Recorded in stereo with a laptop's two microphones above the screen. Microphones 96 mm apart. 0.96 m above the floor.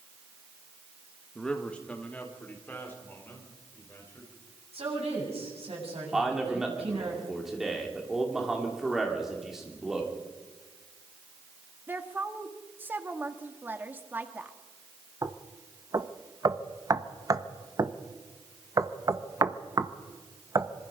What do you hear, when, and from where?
1.4 s a man speaking: 5° left (ahead or behind), 1.4 m; by 4.3 s 20° left (ahead or behind), 6 m
4.7 s a woman speaking: 75° right (ahead or behind), 8 m
6.1 s a man speaking: 5° right (ahead or behind), 3 m
11.9 s a woman speaking: 20° right (ahead or behind), 2 m
15.2 s knocking: 35° right (ahead or behind), 1.0 m